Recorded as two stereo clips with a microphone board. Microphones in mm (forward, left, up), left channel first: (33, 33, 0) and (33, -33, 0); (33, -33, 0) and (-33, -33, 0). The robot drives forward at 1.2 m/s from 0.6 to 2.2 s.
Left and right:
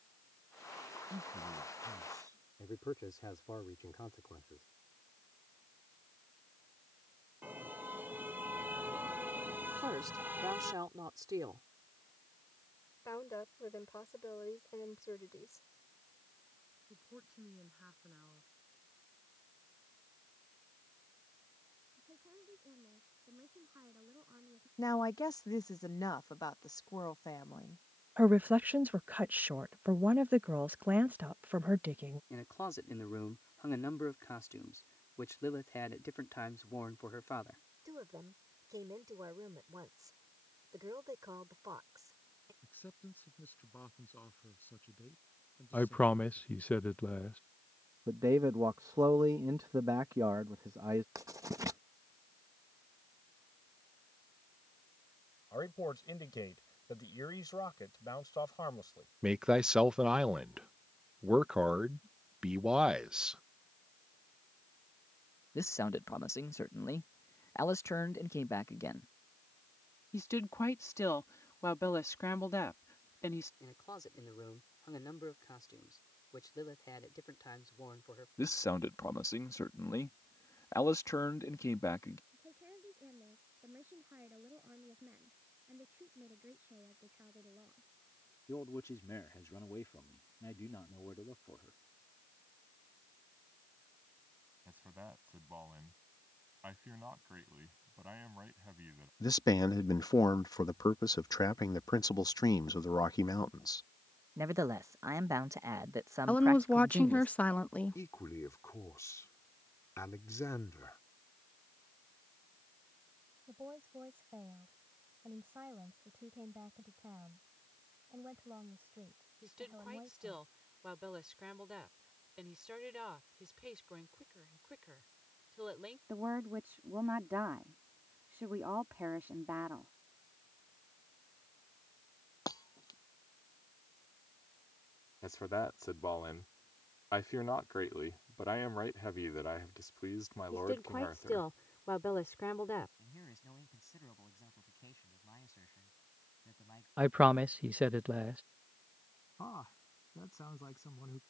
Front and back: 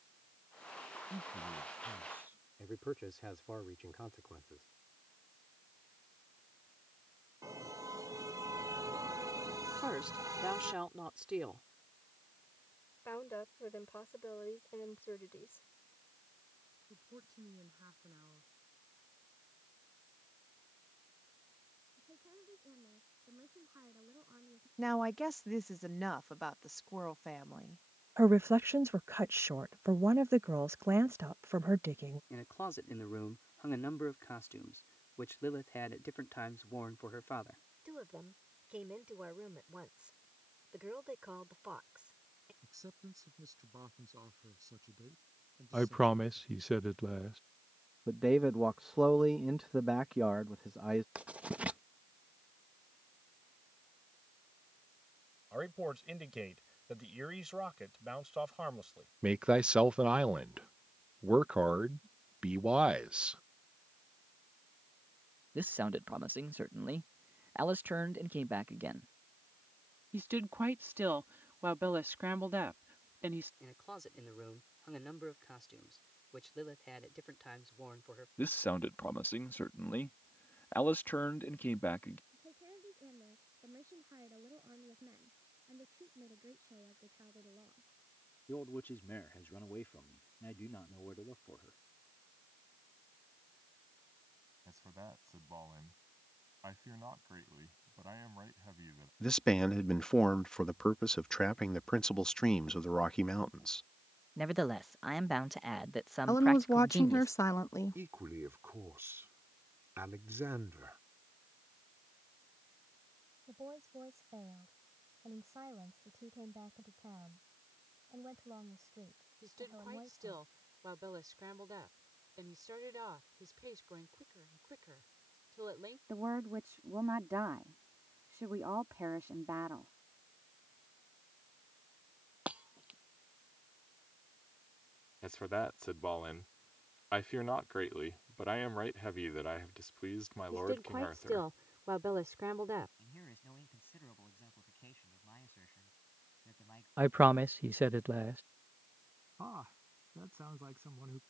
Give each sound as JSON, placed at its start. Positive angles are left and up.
{"t": 1.1, "sound": "a man speaking", "azimuth_deg": -110}
{"t": 2.6, "sound": "a man speaking", "azimuth_deg": 85}
{"t": 7.4, "sound": "a car horn", "azimuth_deg": -150}
{"t": 9.7, "sound": "a woman speaking", "azimuth_deg": -105}
{"t": 13.1, "sound": "a woman speaking", "azimuth_deg": 55}
{"t": 16.9, "sound": "a woman speaking", "azimuth_deg": -170}
{"t": 21.9, "sound": "a woman speaking", "azimuth_deg": -135}
{"t": 24.8, "sound": "a woman speaking", "azimuth_deg": 85}
{"t": 28.2, "sound": "a woman speaking", "azimuth_deg": -145}
{"t": 32.3, "sound": "a man speaking", "azimuth_deg": 45}
{"t": 37.9, "sound": "a woman speaking", "azimuth_deg": -110}
{"t": 42.6, "sound": "a man speaking", "azimuth_deg": 150}
{"t": 45.7, "sound": "a man speaking", "azimuth_deg": 95}
{"t": 48.1, "sound": "a man speaking", "azimuth_deg": -100}
{"t": 51.1, "sound": "writing", "azimuth_deg": -115}
{"t": 55.5, "sound": "a man speaking", "azimuth_deg": 95}
{"t": 59.2, "sound": "a man speaking", "azimuth_deg": -140}
{"t": 65.5, "sound": "a man speaking", "azimuth_deg": 125}
{"t": 70.1, "sound": "a woman speaking", "azimuth_deg": 125}
{"t": 73.6, "sound": "a man speaking", "azimuth_deg": 85}
{"t": 78.4, "sound": "a man speaking", "azimuth_deg": 55}
{"t": 82.3, "sound": "a woman speaking", "azimuth_deg": -150}
{"t": 88.5, "sound": "a man speaking", "azimuth_deg": 55}
{"t": 94.7, "sound": "a man speaking", "azimuth_deg": -155}
{"t": 99.2, "sound": "a man speaking", "azimuth_deg": 75}
{"t": 104.4, "sound": "a man speaking", "azimuth_deg": -90}
{"t": 106.3, "sound": "a woman speaking", "azimuth_deg": 25}
{"t": 108.0, "sound": "a man speaking", "azimuth_deg": 130}
{"t": 113.5, "sound": "a woman speaking", "azimuth_deg": -150}
{"t": 119.4, "sound": "a woman speaking", "azimuth_deg": -170}
{"t": 126.1, "sound": "a woman speaking", "azimuth_deg": -145}
{"t": 132.5, "sound": "breaking glass", "azimuth_deg": 110}
{"t": 135.2, "sound": "a man speaking", "azimuth_deg": 75}
{"t": 140.5, "sound": "a woman speaking", "azimuth_deg": 140}
{"t": 143.0, "sound": "a man speaking", "azimuth_deg": 55}
{"t": 147.0, "sound": "a man speaking", "azimuth_deg": -145}
{"t": 149.4, "sound": "a man speaking", "azimuth_deg": 125}